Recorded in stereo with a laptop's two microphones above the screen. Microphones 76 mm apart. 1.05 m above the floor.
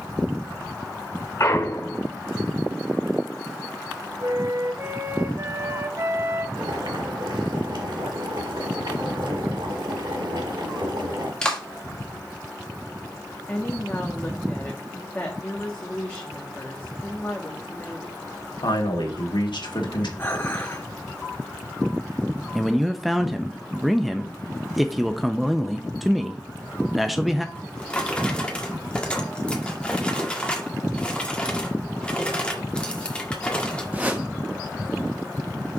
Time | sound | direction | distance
1.4 | a clunk | 45° left (ahead or behind) | 1.1 m
4.2 | a flute | 40° right (ahead or behind) | 0.7 m
6.5 | boiling | 80° right | 1.7 m
11.4 | a clap | 10° left (ahead or behind) | 2.5 m
13.5 | a woman speaking | 25° left (ahead or behind) | 1.5 m
18.6 | a man speaking | 85° left | 1.7 m
20.2 | dishes clattering | 25° left (ahead or behind) | 2 m
22.6 | a man speaking | centre (ahead or behind) | 0.5 m
27.6 | a drawer | 15° left (ahead or behind) | 1.6 m
33.9 | a whoosh | 20° right (ahead or behind) | 1.4 m